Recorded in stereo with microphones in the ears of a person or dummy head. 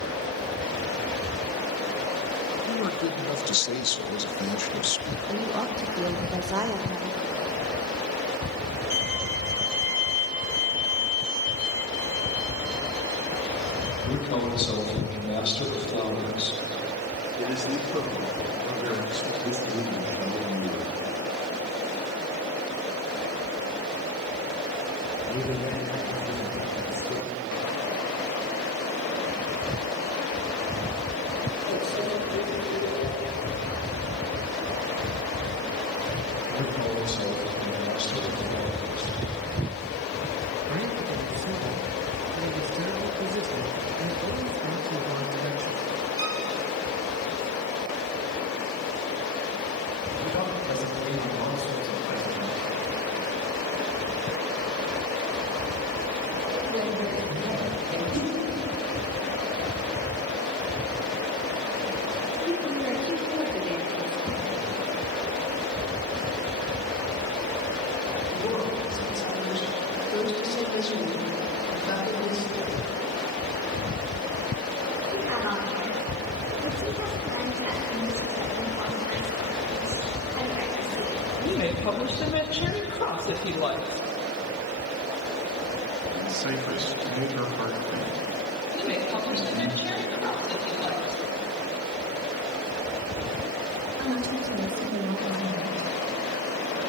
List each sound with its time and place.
2.7 s a man speaking: 90° left, 0.5 m
5.3 s a woman speaking: 20° right (ahead or behind), 0.8 m
8.9 s a violin: 50° right (ahead or behind), 2.5 m
14.0 s a man speaking: 35° left (ahead or behind), 5 m
17.4 s a man speaking: 25° right (ahead or behind), 1.4 m
19.4 s a man speaking: 45° right (ahead or behind), 2.5 m
25.2 s a man speaking: 25° left (ahead or behind), 1.7 m
31.7 s a microwave: 80° left, 5 m
36.5 s a man speaking: 65° left (ahead or behind), 4.5 m
40.6 s a man speaking: 45° right (ahead or behind), 0.8 m
46.2 s a violin: 20° right (ahead or behind), 1.4 m
50.2 s a man speaking: 75° left (ahead or behind), 4.5 m
56.5 s a man speaking: 30° right (ahead or behind), 5 m
58.1 s a whoosh: 65° left (ahead or behind), 6 m
62.4 s a woman speaking: 5° left (ahead or behind), 3 m
64.3 s an explosion: 30° left (ahead or behind), 2.5 m
68.3 s a woman speaking: 25° left (ahead or behind), 3 m
75.1 s a woman speaking: 20° right (ahead or behind), 4 m
81.4 s a woman speaking: 30° left (ahead or behind), 1.1 m
86.2 s a man speaking: 75° right (ahead or behind), 1.2 m
88.7 s a woman speaking: 5° left (ahead or behind), 5.5 m
94.0 s a woman speaking: 75° right (ahead or behind), 2.5 m